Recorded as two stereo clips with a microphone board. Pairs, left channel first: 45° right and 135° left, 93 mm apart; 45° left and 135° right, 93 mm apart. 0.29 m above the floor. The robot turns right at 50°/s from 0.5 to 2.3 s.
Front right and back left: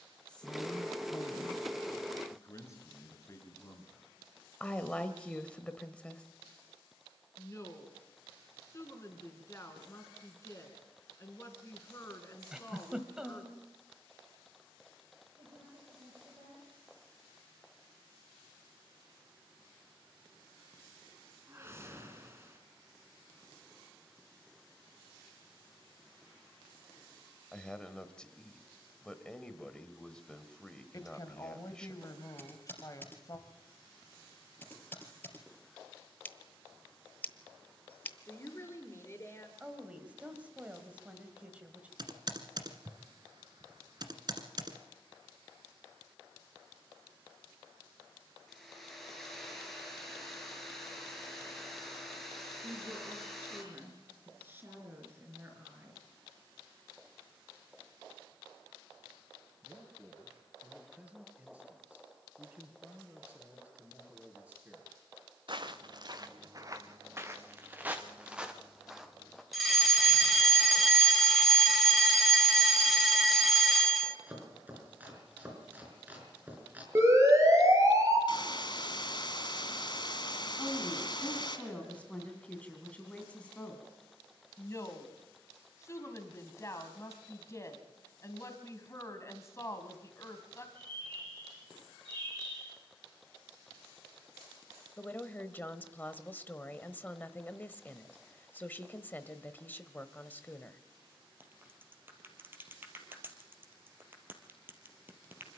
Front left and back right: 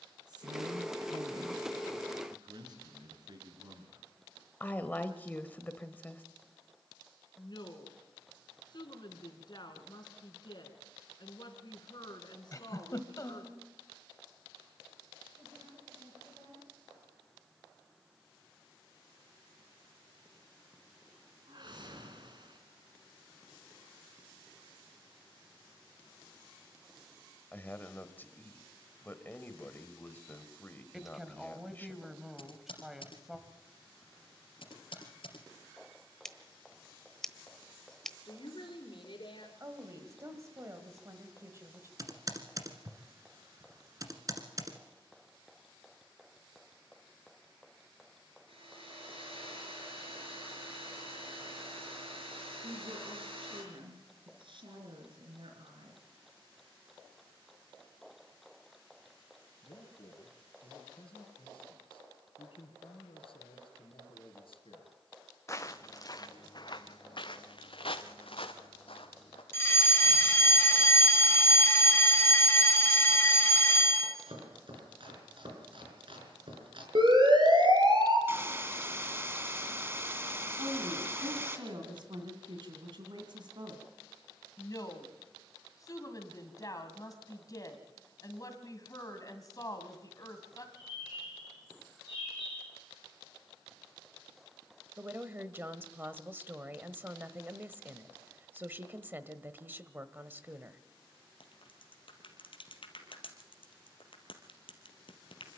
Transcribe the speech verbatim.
I like you, said the princess. No, Suleiman bin Daud must be dead, and what we heard and saw was murder. I had enough to eat, but anybody who has been free cannot be happy. It can only be removed by a salt. Do you really mean it, Aunt? Oh, Louise, don't spoil the splendid future which... These were Earth children with shadows in their eyes. Therefore, in the present instance, we confine ourselves to methylated spirit. Which awaits us both. No, Suleiman bin Daud must be dead, and what we heard and saw was the earth. The widow heard John's plausible story and saw nothing amiss in it, so she consented that he should work on a schooner.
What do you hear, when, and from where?
0.3 s a woman speaking: 125° right, 2.0 m; by 1.6 s 65° right, 2.0 m
2.3 s a man speaking: 100° right, 4.5 m
4.6 s a woman speaking: 10° left, 0.9 m
7.4 s a woman speaking: 15° left, 3.5 m
12.5 s a giggle: 55° left, 1.5 m
15.4 s a woman speaking: 165° left, 6.5 m
21.5 s a whoosh: 165° right, 2.5 m
27.5 s a man speaking: 20° left, 1.4 m
30.9 s a woman speaking: 50° right, 1.7 m
32.4 s typing on a keyboard: 25° left, 3.5 m
36.2 s scissors: 30° right, 1.0 m
38.2 s a woman speaking: 20° left, 4 m
39.6 s a woman speaking: 160° right, 1.8 m
42.0 s typing on a keyboard: 175° left, 1.7 m
48.5 s a hair dryer: 130° right, 5.5 m
52.6 s a woman speaking: 155° right, 3.5 m
59.6 s a man speaking: 60° left, 5 m
65.5 s footsteps: 105° left, 1.8 m; by 69.4 s 45° left, 2.5 m
69.5 s a fire alarm: 50° left, 2 m
74.3 s chopping: 155° right, 4.5 m
77.0 s a siren: 165° right, 5.5 m; by 78.2 s 170° right, 5.5 m
78.3 s a hiss: 75° right, 2 m
80.6 s a woman speaking: 120° right, 2.5 m
84.6 s a woman speaking: 5° left, 2 m
90.8 s a bird: 175° left, 9.5 m
95.0 s a woman speaking: 95° right, 1.0 m
101.4 s a crack: 65° left, 2.5 m